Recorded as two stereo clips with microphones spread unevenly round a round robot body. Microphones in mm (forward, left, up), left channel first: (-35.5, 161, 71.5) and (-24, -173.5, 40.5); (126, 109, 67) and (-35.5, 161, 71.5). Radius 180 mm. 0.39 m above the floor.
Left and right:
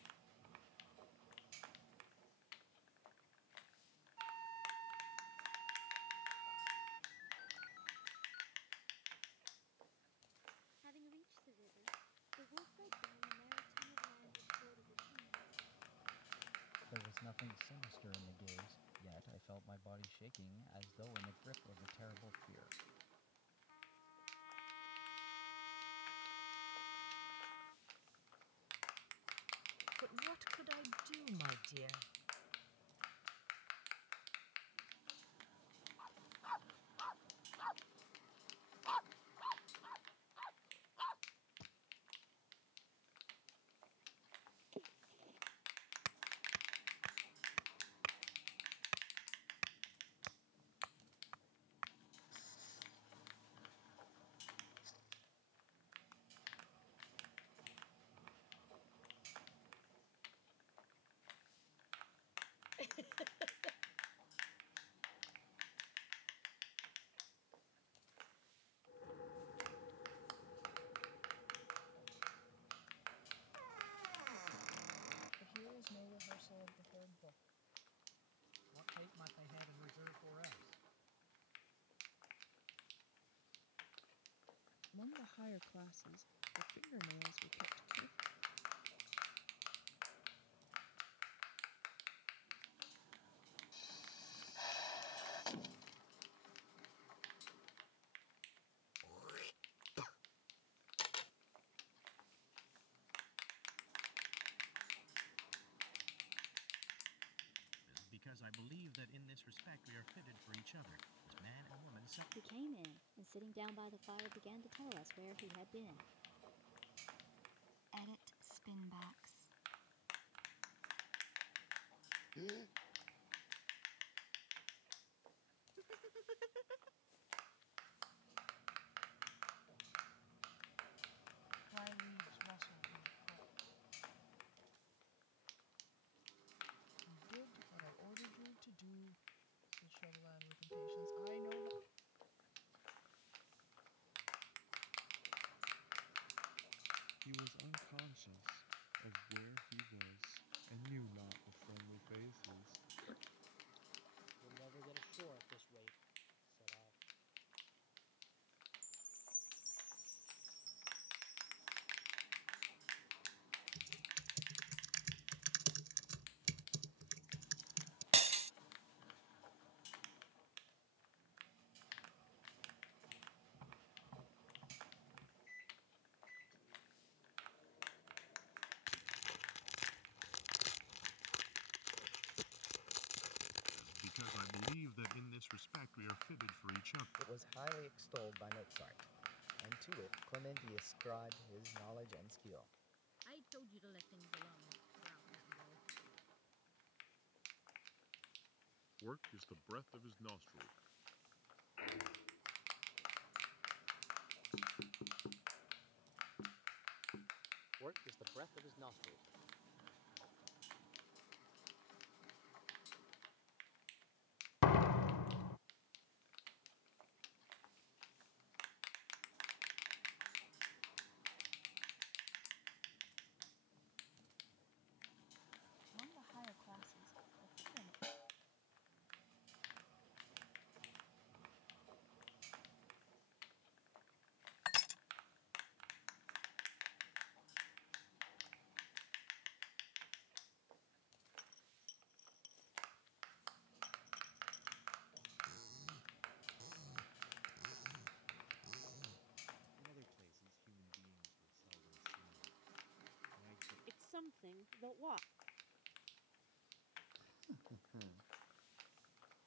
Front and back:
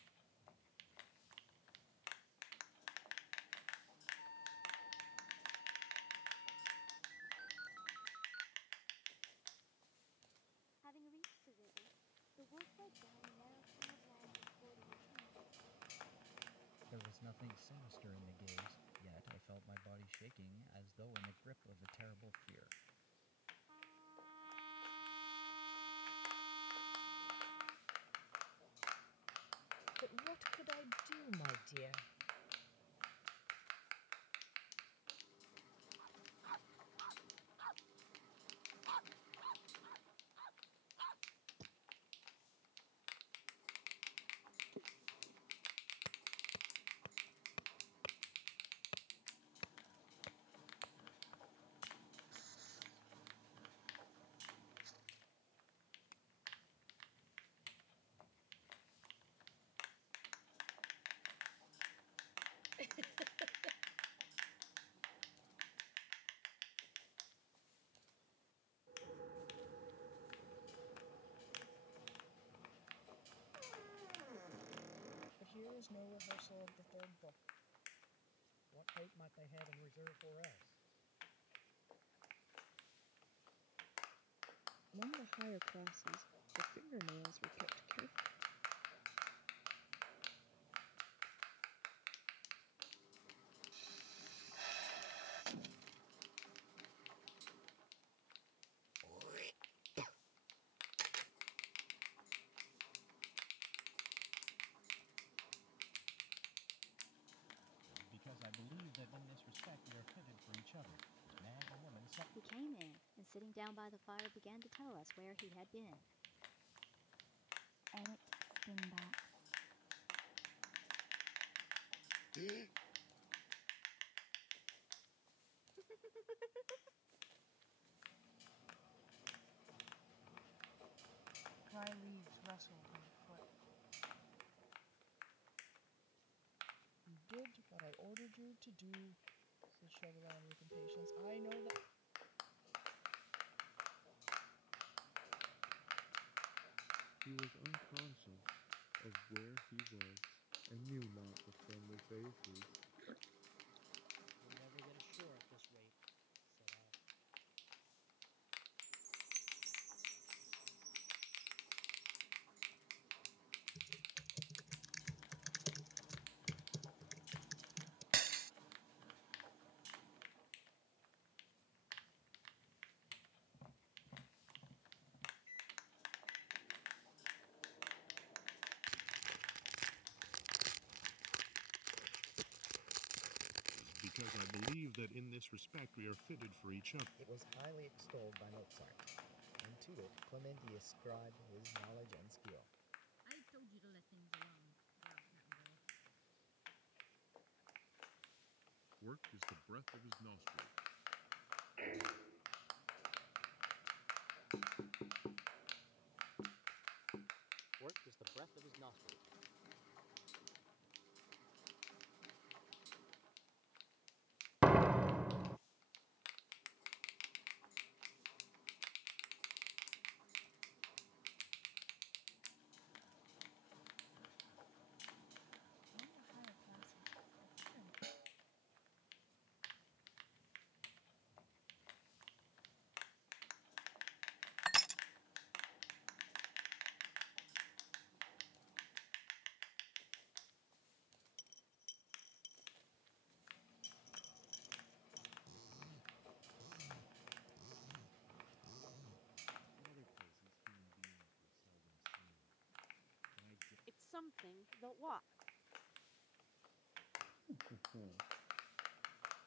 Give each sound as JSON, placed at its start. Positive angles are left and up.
{"t": 4.2, "sound": "a flute", "azimuth_deg": -55}
{"t": 7.1, "sound": "a ringtone", "azimuth_deg": 80}
{"t": 10.8, "sound": "a woman speaking", "azimuth_deg": -80}
{"t": 16.9, "sound": "a man speaking", "azimuth_deg": 170}
{"t": 23.7, "sound": "a trumpet", "azimuth_deg": 105}
{"t": 30.0, "sound": "a woman speaking", "azimuth_deg": -50}
{"t": 36.0, "sound": "a dog barking", "azimuth_deg": 180}
{"t": 41.6, "sound": "a thud", "azimuth_deg": 120}
{"t": 44.7, "sound": "a splash", "azimuth_deg": -155}
{"t": 46.0, "sound": "hammering", "azimuth_deg": -80}
{"t": 52.3, "sound": "a hiss", "azimuth_deg": 160}
{"t": 56.1, "sound": "crushing", "azimuth_deg": 10}
{"t": 62.8, "sound": "a giggle", "azimuth_deg": 160}
{"t": 68.9, "sound": "a whoosh", "azimuth_deg": 150}
{"t": 73.5, "sound": "a squeak", "azimuth_deg": -115}
{"t": 75.4, "sound": "a woman speaking", "azimuth_deg": 25}
{"t": 78.7, "sound": "a man speaking", "azimuth_deg": -60}
{"t": 84.9, "sound": "a woman speaking", "azimuth_deg": 125}
{"t": 93.7, "sound": "a pop", "azimuth_deg": 170}
{"t": 99.0, "sound": "throat clearing", "azimuth_deg": 135}
{"t": 101.0, "sound": "a camera shutter", "azimuth_deg": 165}
{"t": 107.9, "sound": "a man speaking", "azimuth_deg": -130}
{"t": 112.3, "sound": "a woman speaking", "azimuth_deg": -95}
{"t": 117.9, "sound": "a woman speaking", "azimuth_deg": -115}
{"t": 122.3, "sound": "a gasp", "azimuth_deg": 15}
{"t": 125.8, "sound": "laughter", "azimuth_deg": -115}
{"t": 131.7, "sound": "a woman speaking", "azimuth_deg": 90}
{"t": 137.1, "sound": "a woman speaking", "azimuth_deg": 120}
{"t": 140.7, "sound": "a car horn", "azimuth_deg": -170}
{"t": 147.2, "sound": "a man speaking", "azimuth_deg": -115}
{"t": 153.0, "sound": "a splash", "azimuth_deg": 150}
{"t": 154.4, "sound": "a man speaking", "azimuth_deg": 170}
{"t": 158.8, "sound": "a chime", "azimuth_deg": -175}
{"t": 163.8, "sound": "typing on a keyboard", "azimuth_deg": -105}
{"t": 168.1, "sound": "breaking glass", "azimuth_deg": -160}
{"t": 173.5, "sound": "tapping", "azimuth_deg": -75}
{"t": 175.5, "sound": "a microwave", "azimuth_deg": 30}
{"t": 178.9, "sound": "tearing paper", "azimuth_deg": 160}
{"t": 183.8, "sound": "a man speaking", "azimuth_deg": 125}
{"t": 187.2, "sound": "a man speaking", "azimuth_deg": -170}
{"t": 193.2, "sound": "a woman speaking", "azimuth_deg": -175}
{"t": 199.0, "sound": "a man speaking", "azimuth_deg": 180}
{"t": 201.8, "sound": "a clunk", "azimuth_deg": 130}
{"t": 204.5, "sound": "knocking", "azimuth_deg": 35}
{"t": 207.8, "sound": "a man speaking", "azimuth_deg": -150}
{"t": 214.6, "sound": "a door slam", "azimuth_deg": 80}
{"t": 225.9, "sound": "a woman speaking", "azimuth_deg": -175}
{"t": 228.0, "sound": "a snare drum", "azimuth_deg": 180}
{"t": 234.7, "sound": "crushing", "azimuth_deg": 75}
{"t": 241.4, "sound": "a dropped coin", "azimuth_deg": 5}
{"t": 245.5, "sound": "cutlery clinking", "azimuth_deg": -150}
{"t": 249.8, "sound": "a man speaking", "azimuth_deg": -145}
{"t": 253.9, "sound": "a woman speaking", "azimuth_deg": -105}
{"t": 257.2, "sound": "laughter", "azimuth_deg": -130}